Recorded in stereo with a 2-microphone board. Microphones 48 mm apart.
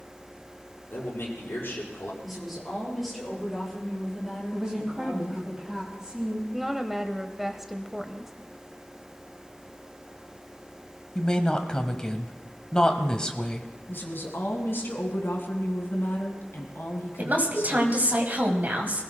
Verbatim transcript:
That will make the airship collapse. This was all Mister Oberdoffer knew of the matter. It was incredible how the path seemed not a matter of vast importance. You may not come again. Not in this way. This was all Mister Oberdoffer knew of the matter, and all he could. It must be time to sight home now.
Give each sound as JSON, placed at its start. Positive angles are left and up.
{"t": 0.9, "sound": "a man speaking", "side_deg": 45, "distance_m": 8.5}
{"t": 2.2, "sound": "a woman speaking", "side_deg": 0, "distance_m": 7.0}
{"t": 4.5, "sound": "a woman speaking", "side_deg": -15, "distance_m": 1.8}
{"t": 6.5, "sound": "a woman speaking", "side_deg": -10, "distance_m": 0.9}
{"t": 11.2, "sound": "a woman speaking", "side_deg": 15, "distance_m": 1.2}
{"t": 13.9, "sound": "a woman speaking", "side_deg": 50, "distance_m": 3.0}
{"t": 17.2, "sound": "a woman speaking", "side_deg": -40, "distance_m": 1.9}